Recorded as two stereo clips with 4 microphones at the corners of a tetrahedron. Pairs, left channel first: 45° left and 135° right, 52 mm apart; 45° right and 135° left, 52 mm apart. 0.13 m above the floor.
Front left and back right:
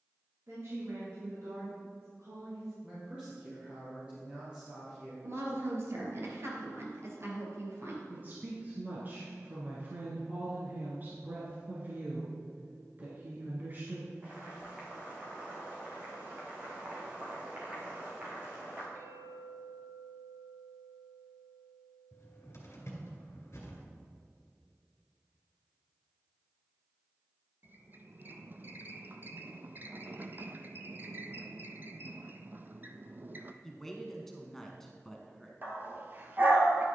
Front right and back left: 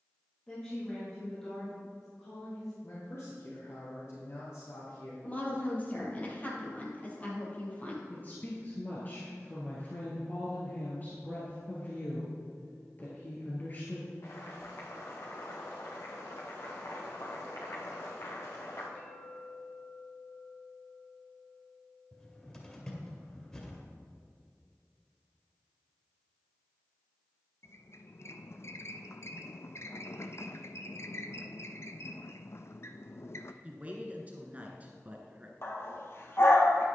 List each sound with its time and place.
0.5 s a woman speaking: 115° right, 3 m; by 2.7 s 135° right, 5.5 m
2.8 s a man speaking: 75° right, 3 m
5.2 s a woman speaking: 105° right, 2.5 m
8.1 s a woman speaking: 95° right, 1.7 m
14.2 s boiling: 75° right, 3 m
18.9 s a clink: 105° right, 3 m
22.1 s a cupboard door: 25° left, 2 m
27.6 s a squeak: 85° right, 0.5 m
33.6 s a man speaking: 125° left, 1.1 m
35.6 s a dog barking: 85° right, 1.2 m